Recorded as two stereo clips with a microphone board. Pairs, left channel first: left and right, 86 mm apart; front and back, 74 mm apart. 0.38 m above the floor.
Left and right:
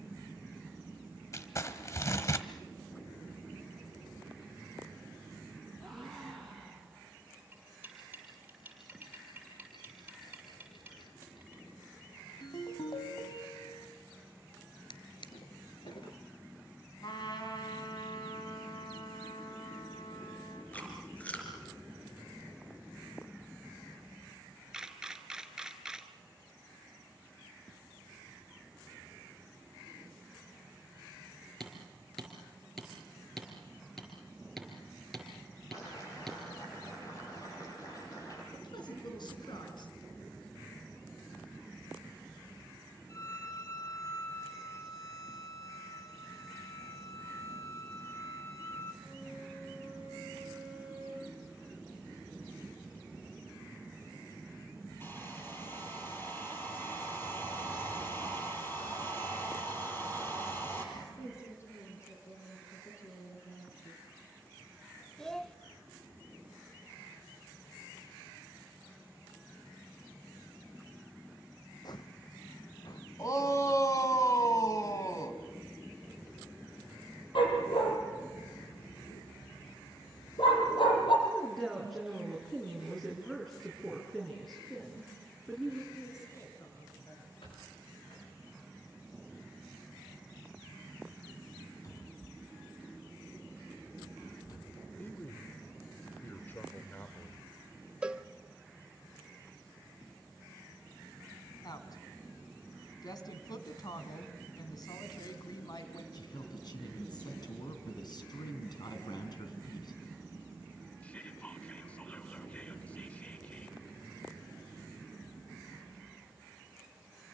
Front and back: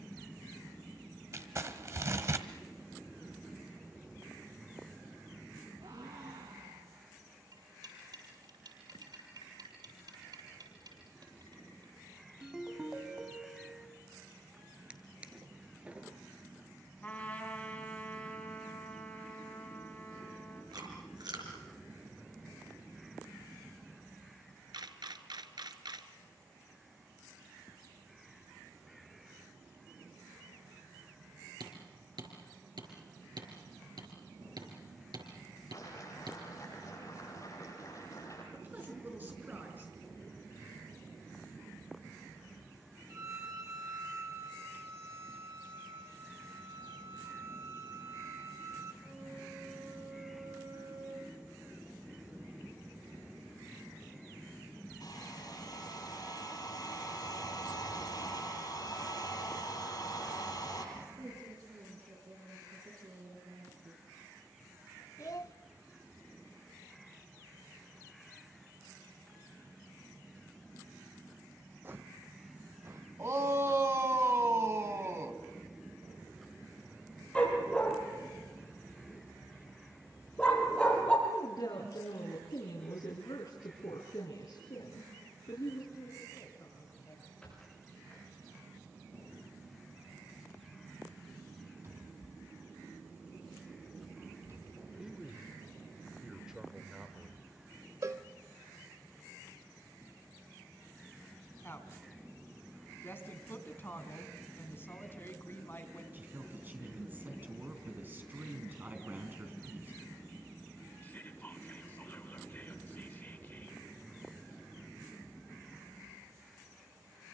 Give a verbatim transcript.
Was adverse to poor Phineas Finn, but he was his stay on his back. Pee-wee, Peter chuckled happily. Out. Destin flipped a toggle, and the solitary green light went. She felt that she had been set to work with a string tied round her feet.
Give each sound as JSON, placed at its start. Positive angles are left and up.
{"t": 1.3, "sound": "crumpling", "azimuth_deg": 140, "distance_m": 1.2}
{"t": 5.8, "sound": "a gasp", "azimuth_deg": 180, "distance_m": 5.0}
{"t": 7.5, "sound": "cutlery clinking", "azimuth_deg": -160, "distance_m": 7.0}
{"t": 12.4, "sound": "a ringtone", "azimuth_deg": 100, "distance_m": 1.6}
{"t": 14.9, "sound": "a drawer", "azimuth_deg": 110, "distance_m": 1.5}
{"t": 17.0, "sound": "a trumpet", "azimuth_deg": 70, "distance_m": 3.0}
{"t": 20.7, "sound": "chewing", "azimuth_deg": 165, "distance_m": 5.0}
{"t": 24.7, "sound": "a camera shutter", "azimuth_deg": -170, "distance_m": 1.4}
{"t": 31.6, "sound": "hammering", "azimuth_deg": 180, "distance_m": 5.0}
{"t": 35.7, "sound": "a clap", "azimuth_deg": 45, "distance_m": 8.5}
{"t": 38.5, "sound": "a woman speaking", "azimuth_deg": 115, "distance_m": 5.5}
{"t": 43.1, "sound": "a violin", "azimuth_deg": 135, "distance_m": 1.8}
{"t": 49.0, "sound": "a flute", "azimuth_deg": 120, "distance_m": 5.0}
{"t": 55.0, "sound": "a hair dryer", "azimuth_deg": 30, "distance_m": 9.5}
{"t": 61.0, "sound": "a woman speaking", "azimuth_deg": 145, "distance_m": 4.5}
{"t": 65.2, "sound": "a child speaking", "azimuth_deg": 10, "distance_m": 0.7}
{"t": 71.8, "sound": "footsteps", "azimuth_deg": 120, "distance_m": 1.0}
{"t": 73.2, "sound": "a shout", "azimuth_deg": 135, "distance_m": 3.0}
{"t": 77.3, "sound": "a dog barking", "azimuth_deg": 75, "distance_m": 5.0}
{"t": 81.3, "sound": "a woman speaking", "azimuth_deg": 0, "distance_m": 4.0}
{"t": 85.9, "sound": "a woman speaking", "azimuth_deg": 40, "distance_m": 6.0}
{"t": 87.4, "sound": "a squeak", "azimuth_deg": 75, "distance_m": 9.0}
{"t": 91.8, "sound": "a cupboard door", "azimuth_deg": 135, "distance_m": 4.0}
{"t": 95.0, "sound": "a man speaking", "azimuth_deg": 110, "distance_m": 1.0}
{"t": 98.0, "sound": "a cowbell", "azimuth_deg": -160, "distance_m": 0.9}
{"t": 101.6, "sound": "a woman speaking", "azimuth_deg": 55, "distance_m": 2.5}
{"t": 106.1, "sound": "a woman speaking", "azimuth_deg": 120, "distance_m": 3.5}
{"t": 111.0, "sound": "whispering", "azimuth_deg": 35, "distance_m": 0.9}